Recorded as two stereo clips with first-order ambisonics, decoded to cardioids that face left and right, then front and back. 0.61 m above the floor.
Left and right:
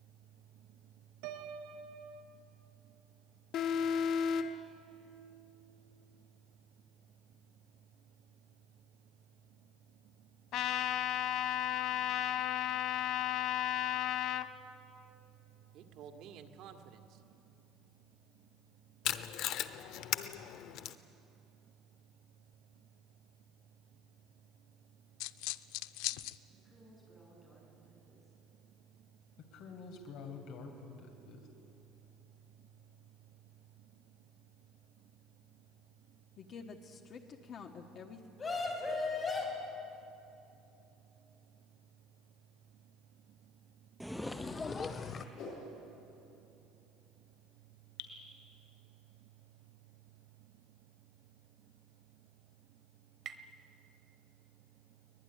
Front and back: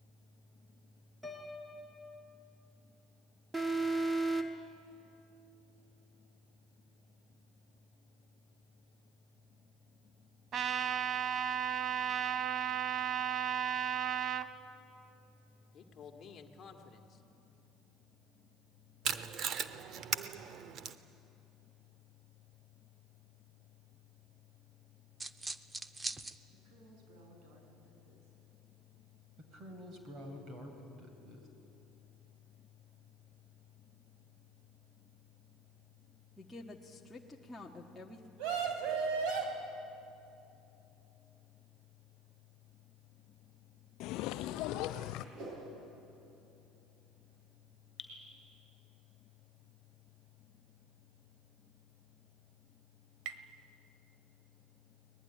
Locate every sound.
1.2 s a piano: 95° right, 2.5 m
3.5 s an alarm: 105° left, 1.4 m
10.5 s a trumpet: 125° left, 0.8 m
15.7 s a man speaking: 55° right, 1.7 m
19.1 s tape being pulled: 130° left, 0.8 m
25.2 s a dropped coin: 100° left, 0.5 m
26.5 s a woman speaking: 175° left, 7 m
29.4 s a woman speaking: 125° left, 3 m
36.4 s a woman speaking: 80° left, 1.2 m
38.4 s a scream: 160° left, 4.5 m
44.0 s footsteps: straight ahead, 0.9 m; by 45.2 s 30° left, 1.6 m
45.4 s a whoosh: 135° left, 9.5 m
48.0 s dripping: 65° left, 3.5 m
53.2 s tapping: 150° right, 1.1 m